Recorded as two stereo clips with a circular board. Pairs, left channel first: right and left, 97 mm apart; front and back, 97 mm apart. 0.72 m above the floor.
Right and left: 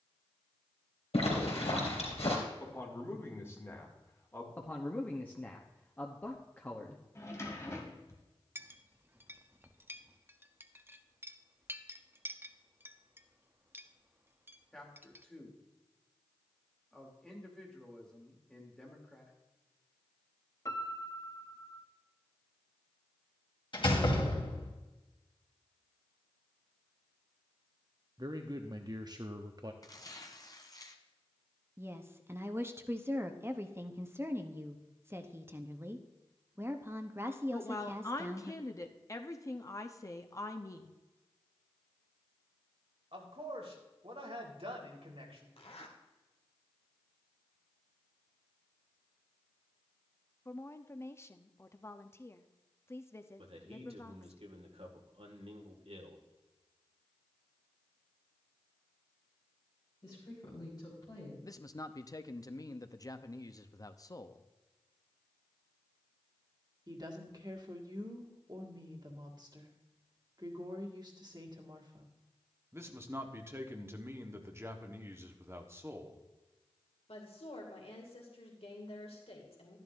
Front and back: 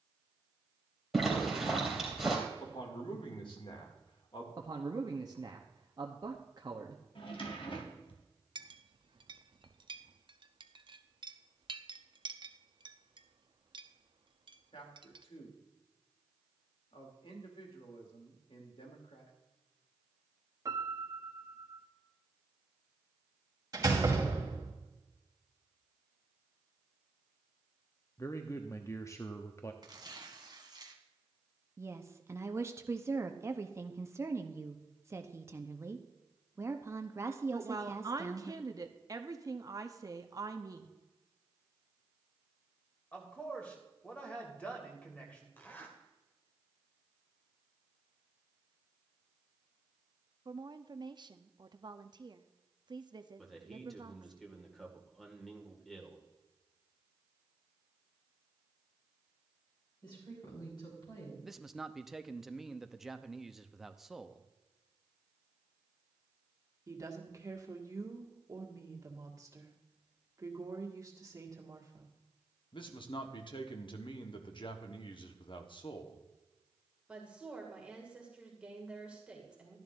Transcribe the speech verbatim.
Upon removing the snap, a Upon removing the snap, a buck-colored Chapter two of Individualism in Democratic Very good, my dear sir, replied. Yes, and I wish to preserve everything concerning you, said he tenderly. Whereupon Graciosa but while cast I'm down candidate, her... everything I say I mean. Of course, what I had done in connection... For more information or to volunteer, please visit but that he to whom is given the cup of unmingled ill This frequently took place. This must not be taken to mean that the Japanese is without soul. He doesn't care for you or me, the monster. Grigori used to say to Marfa. This must not be taken to mean that the Japanese is without soul. By the sword my ancestors gained their estates, and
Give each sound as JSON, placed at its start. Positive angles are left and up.
{"t": 1.1, "sound": "a zipper", "azimuth_deg": -90, "distance_m": 3.5}
{"t": 2.6, "sound": "a man speaking", "azimuth_deg": -25, "distance_m": 2.0}
{"t": 4.6, "sound": "a man speaking", "azimuth_deg": -155, "distance_m": 0.8}
{"t": 7.2, "sound": "a drawer", "azimuth_deg": -30, "distance_m": 1.8}
{"t": 8.6, "sound": "a clink", "azimuth_deg": 155, "distance_m": 0.6}
{"t": 14.7, "sound": "a man speaking", "azimuth_deg": -5, "distance_m": 2.5}
{"t": 20.6, "sound": "a piano", "azimuth_deg": -135, "distance_m": 0.9}
{"t": 23.7, "sound": "a door slam", "azimuth_deg": -125, "distance_m": 2.5}
{"t": 28.2, "sound": "a man speaking", "azimuth_deg": 55, "distance_m": 0.7}
{"t": 29.8, "sound": "tearing paper", "azimuth_deg": -140, "distance_m": 1.2}
{"t": 31.8, "sound": "a woman speaking", "azimuth_deg": 140, "distance_m": 0.8}
{"t": 37.5, "sound": "a woman speaking", "azimuth_deg": -135, "distance_m": 0.8}
{"t": 43.1, "sound": "a man speaking", "azimuth_deg": 75, "distance_m": 2.5}
{"t": 45.6, "sound": "a zipper", "azimuth_deg": -70, "distance_m": 1.6}
{"t": 50.5, "sound": "a woman speaking", "azimuth_deg": -150, "distance_m": 0.7}
{"t": 53.4, "sound": "a man speaking", "azimuth_deg": 90, "distance_m": 1.9}
{"t": 60.0, "sound": "a woman speaking", "azimuth_deg": -40, "distance_m": 4.5}
{"t": 61.4, "sound": "a man speaking", "azimuth_deg": -95, "distance_m": 0.6}
{"t": 66.9, "sound": "a woman speaking", "azimuth_deg": 130, "distance_m": 1.7}
{"t": 72.7, "sound": "a man speaking", "azimuth_deg": 30, "distance_m": 1.3}
{"t": 77.1, "sound": "a woman speaking", "azimuth_deg": -100, "distance_m": 2.0}